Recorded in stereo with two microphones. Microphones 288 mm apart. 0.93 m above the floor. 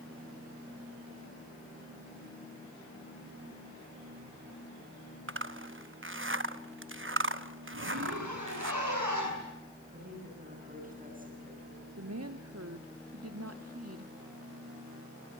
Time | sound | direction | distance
5.3 | a zipper | 45° right (ahead or behind) | 0.9 m
7.7 | a zipper | 85° right | 8 m
9.9 | a woman speaking | 30° right (ahead or behind) | 8.5 m
12.0 | a woman speaking | 60° right (ahead or behind) | 1.5 m